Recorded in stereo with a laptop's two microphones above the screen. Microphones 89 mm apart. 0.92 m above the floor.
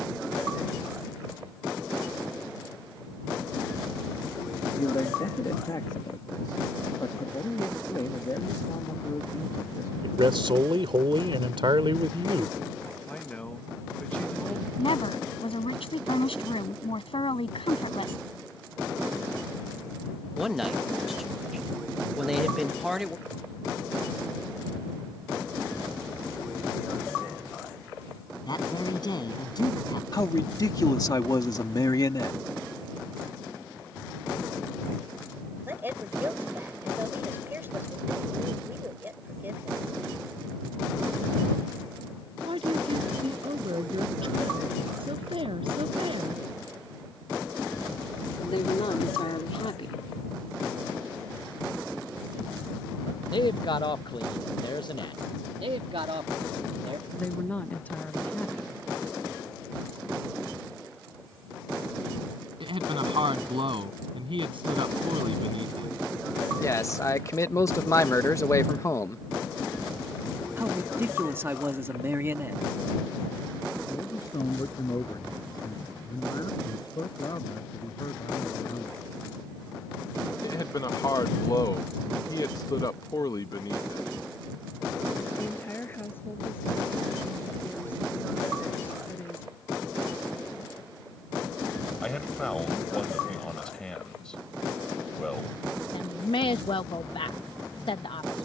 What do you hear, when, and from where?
4.8 s a man speaking: 45° left (ahead or behind)
10.0 s a man speaking: 65° right (ahead or behind)
13.1 s a man speaking: 15° left (ahead or behind)
14.8 s a woman speaking: 85° left
20.4 s a man speaking: 5° right (ahead or behind)
28.5 s a man speaking: 50° left (ahead or behind)
30.1 s a man speaking: 45° left (ahead or behind)
35.7 s a woman speaking: 20° right (ahead or behind)
42.4 s a woman speaking: 75° right (ahead or behind)
48.4 s a woman speaking: 80° left
53.3 s a man speaking: 55° left (ahead or behind)
55.6 s a man speaking: 75° right (ahead or behind)
57.1 s a woman speaking: 15° left (ahead or behind)
62.6 s a man speaking: 70° right (ahead or behind)
66.6 s a man speaking: 35° left (ahead or behind)
70.6 s a man speaking: 25° right (ahead or behind)
73.9 s a man speaking: 45° left (ahead or behind)
80.4 s a man speaking: 45° left (ahead or behind)
85.4 s a woman speaking: 20° left (ahead or behind)
92.0 s a man speaking: 10° left (ahead or behind)
95.9 s a woman speaking: 65° left (ahead or behind)